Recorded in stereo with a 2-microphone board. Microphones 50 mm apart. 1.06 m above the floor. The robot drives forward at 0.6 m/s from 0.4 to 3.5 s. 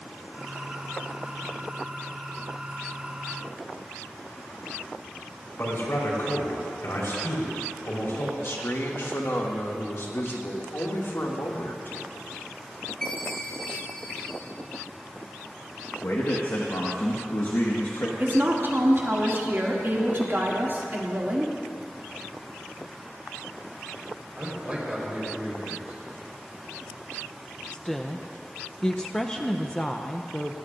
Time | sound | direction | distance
5.6 | a man speaking | 60° left (ahead or behind) | 4.5 m
8.4 | a man speaking | 55° left (ahead or behind) | 2 m
13.0 | a chime | 15° left (ahead or behind) | 2 m
16.0 | a man speaking | 65° left (ahead or behind) | 1.6 m
18.2 | a woman speaking | 50° right (ahead or behind) | 2.5 m
24.4 | a man speaking | 30° right (ahead or behind) | 4.5 m
27.7 | a woman speaking | 20° left (ahead or behind) | 0.6 m